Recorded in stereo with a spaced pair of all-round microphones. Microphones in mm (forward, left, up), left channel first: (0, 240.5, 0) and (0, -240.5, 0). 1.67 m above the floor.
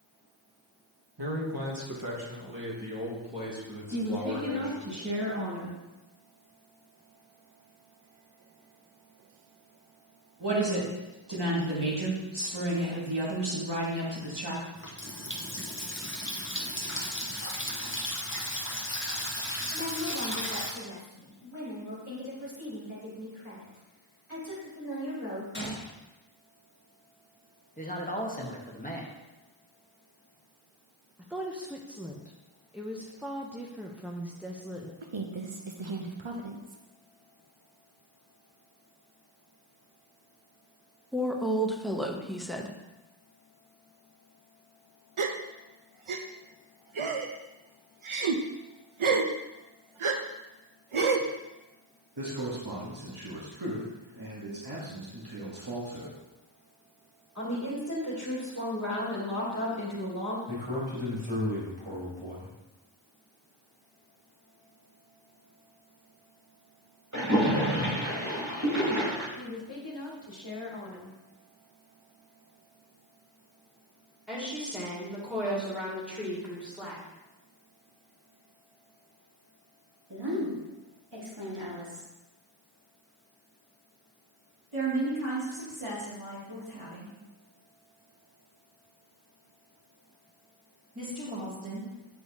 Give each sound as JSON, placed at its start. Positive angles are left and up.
{"t": 1.2, "sound": "a man speaking", "side_deg": -55, "distance_m": 1.2}
{"t": 3.9, "sound": "a woman speaking", "side_deg": -35, "distance_m": 1.6}
{"t": 10.4, "sound": "a woman speaking", "side_deg": -55, "distance_m": 1.8}
{"t": 14.8, "sound": "a running tap", "side_deg": 25, "distance_m": 0.9}
{"t": 19.7, "sound": "a woman speaking", "side_deg": -30, "distance_m": 3.5}
{"t": 25.5, "sound": "a gunshot", "side_deg": 20, "distance_m": 1.2}
{"t": 27.8, "sound": "a man speaking", "side_deg": 15, "distance_m": 1.1}
{"t": 31.2, "sound": "a woman speaking", "side_deg": -5, "distance_m": 0.5}
{"t": 35.0, "sound": "a woman speaking", "side_deg": -70, "distance_m": 0.7}
{"t": 41.1, "sound": "a woman speaking", "side_deg": 0, "distance_m": 0.7}
{"t": 45.2, "sound": "a gasp", "side_deg": -80, "distance_m": 0.6}
{"t": 52.2, "sound": "a man speaking", "side_deg": -50, "distance_m": 1.1}
{"t": 57.4, "sound": "a woman speaking", "side_deg": 35, "distance_m": 2.5}
{"t": 60.5, "sound": "a man speaking", "side_deg": -85, "distance_m": 3.5}
{"t": 67.1, "sound": "a splash", "side_deg": -35, "distance_m": 1.7}
{"t": 69.4, "sound": "a woman speaking", "side_deg": 60, "distance_m": 1.5}
{"t": 74.3, "sound": "a woman speaking", "side_deg": 0, "distance_m": 2.0}
{"t": 80.1, "sound": "a woman speaking", "side_deg": -55, "distance_m": 1.7}
{"t": 84.7, "sound": "a woman speaking", "side_deg": -75, "distance_m": 2.5}
{"t": 91.0, "sound": "a woman speaking", "side_deg": -15, "distance_m": 2.0}